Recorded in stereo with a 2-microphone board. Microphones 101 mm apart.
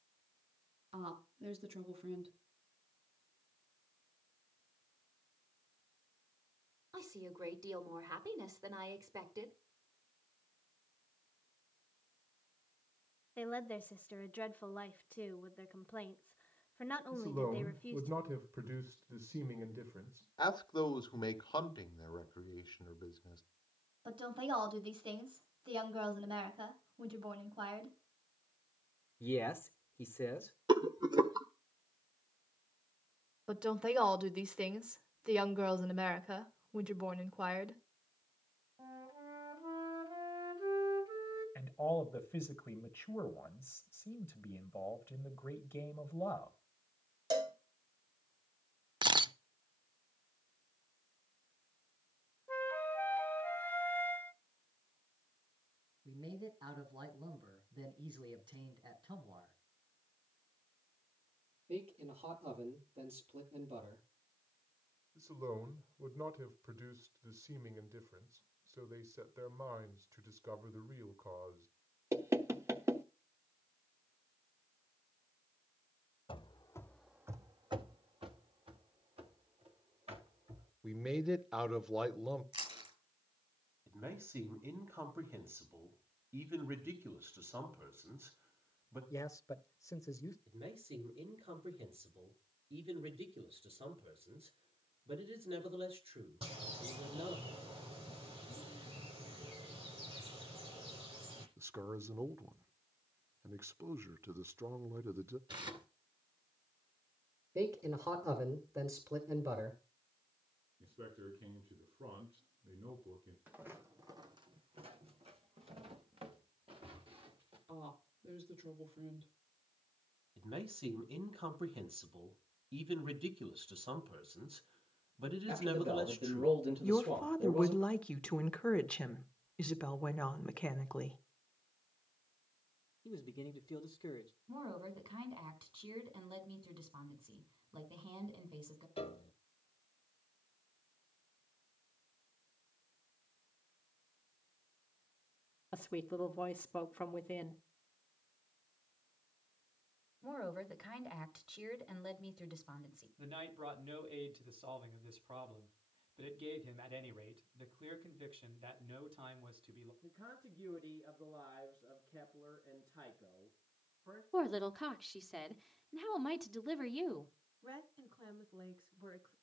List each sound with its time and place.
0.9 s a woman speaking: 75° right (ahead or behind), 4 m
6.9 s a woman speaking: 35° right (ahead or behind), 2.0 m
13.4 s a woman speaking: 15° left (ahead or behind), 1.0 m
17.1 s a man speaking: 25° right (ahead or behind), 2 m
20.4 s a man speaking: 45° left (ahead or behind), 1.4 m
24.1 s a woman speaking: 55° right (ahead or behind), 3.5 m
29.2 s a man speaking: 20° left (ahead or behind), 1.0 m
30.7 s a rattle: 45° right (ahead or behind), 1.1 m
33.5 s a woman speaking: 10° right (ahead or behind), 1.2 m
38.8 s a flute: 50° right (ahead or behind), 3.5 m
41.5 s a man speaking: 15° left (ahead or behind), 1.8 m
47.3 s a cowbell: 45° right (ahead or behind), 2 m
49.0 s a camera shutter: 50° right (ahead or behind), 0.5 m
52.5 s a flute: 15° left (ahead or behind), 0.5 m
56.0 s a man speaking: 50° right (ahead or behind), 3.5 m
61.7 s a man speaking: 85° right, 10 m
65.2 s a man speaking: 30° right (ahead or behind), 1.8 m
72.1 s knocking: 30° right (ahead or behind), 1.0 m
76.3 s running footsteps: 60° left (ahead or behind), 1.1 m; by 80.7 s 75° right (ahead or behind), 5 m
80.8 s a man speaking: 5° right (ahead or behind), 1.1 m
82.5 s chewing: 55° right (ahead or behind), 6 m
83.9 s a man speaking: 25° right (ahead or behind), 3 m
89.1 s a man speaking: 30° left (ahead or behind), 1.0 m
90.5 s a man speaking: 70° right (ahead or behind), 6.5 m
96.4 s a bird: 70° right (ahead or behind), 9.5 m
101.6 s a man speaking: 25° right (ahead or behind), 0.9 m
105.5 s tearing paper: 50° right (ahead or behind), 2 m
107.5 s a man speaking: 30° right (ahead or behind), 1.6 m
110.8 s a man speaking: 70° right (ahead or behind), 5 m
113.5 s footsteps: 15° right (ahead or behind), 1.5 m; by 117.6 s 60° right (ahead or behind), 3.5 m
117.7 s a woman speaking: 75° right (ahead or behind), 7 m
120.4 s a man speaking: 70° right (ahead or behind), 2.5 m
125.5 s a man speaking: 85° right, 7.5 m
126.8 s a woman speaking: 10° left (ahead or behind), 1.1 m
133.1 s a man speaking: 45° left (ahead or behind), 1.0 m
134.5 s a woman speaking: 60° right (ahead or behind), 5 m
139.0 s a piano: 75° left (ahead or behind), 0.8 m
145.7 s a woman speaking: 15° left (ahead or behind), 0.9 m
150.2 s a woman speaking: 5° right (ahead or behind), 2.5 m
153.2 s a man speaking: 65° right (ahead or behind), 3.5 m
160.0 s a man speaking: 40° right (ahead or behind), 4 m
164.3 s a woman speaking: centre (ahead or behind), 1.2 m
167.6 s a woman speaking: 55° right (ahead or behind), 3.5 m